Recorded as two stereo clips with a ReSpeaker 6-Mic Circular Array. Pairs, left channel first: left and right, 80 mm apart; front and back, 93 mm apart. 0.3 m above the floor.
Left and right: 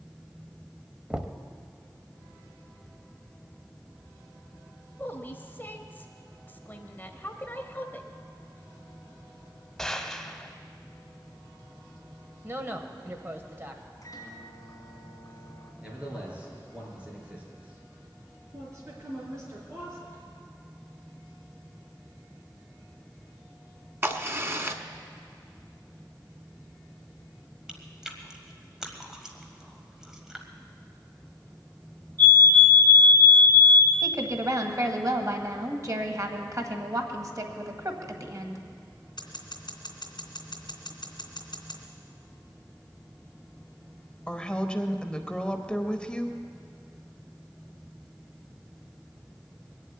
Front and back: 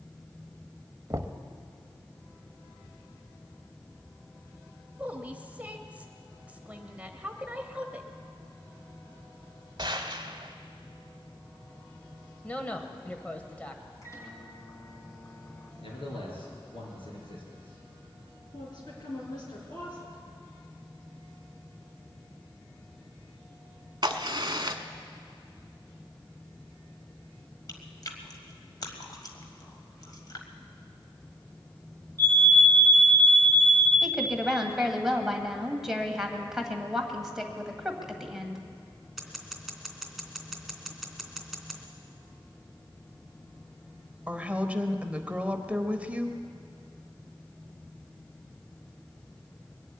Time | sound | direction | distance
1.1 | knocking | 165° right | 0.7 m
5.0 | a woman speaking | 120° left | 1.0 m
9.8 | a gunshot | 175° left | 1.0 m
12.4 | a woman speaking | 60° right | 1.3 m
14.0 | a microwave | 50° left | 2.5 m
15.8 | a man speaking | 15° right | 4 m
18.5 | a woman speaking | 40° right | 5 m
24.0 | a crack | 145° right | 0.9 m
27.7 | chewing | 10° right | 1.5 m
32.2 | a fire alarm | 65° right | 4 m
34.0 | a woman speaking | 95° right | 1.8 m
39.2 | scissors | 90° left | 3 m
44.3 | a woman speaking | 140° left | 0.9 m